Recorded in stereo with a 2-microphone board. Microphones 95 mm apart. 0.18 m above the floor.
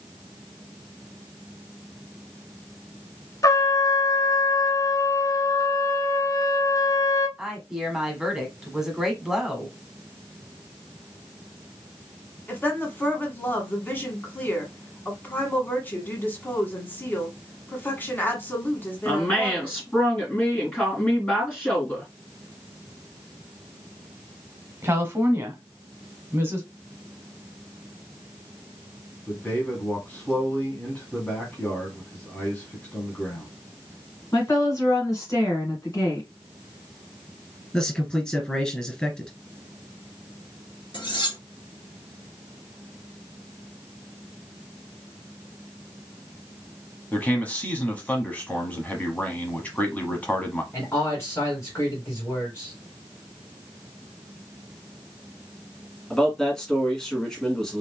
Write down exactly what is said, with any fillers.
I fear my verdict was a great blow. If then the fervent love, the vision clear, of primal virtue do dispose and seal, perfection absolute is there. A man sprung at me and caught me by the shoulder. California, Missus But David walked slowly into the backyard with his eyes fixed on the ground. My fellows are on the stair and at the gate. Thus a complete separation is effected. There came a season of thunderstorms and heavy rain, which greatly retarded my... An awed silence greeted these words. About that story, Sir Richmond was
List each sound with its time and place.
3.4 s a trumpet: 40° left (ahead or behind), 0.5 m
7.4 s a woman speaking: 5° right (ahead or behind), 1.0 m
12.5 s a woman speaking: 20° left (ahead or behind), 1.3 m
19.1 s a woman speaking: 20° left (ahead or behind), 2.5 m
24.8 s a woman speaking: 25° right (ahead or behind), 1.2 m
29.3 s a man speaking: 15° left (ahead or behind), 1.5 m
34.3 s a woman speaking: 35° left (ahead or behind), 2 m
37.7 s a man speaking: 10° left (ahead or behind), 2 m
40.9 s cutlery clinking: 65° left (ahead or behind), 1.7 m
47.1 s a man speaking: 15° left (ahead or behind), 1.0 m
50.7 s a man speaking: 30° left (ahead or behind), 2 m
56.1 s a man speaking: 5° left (ahead or behind), 1.7 m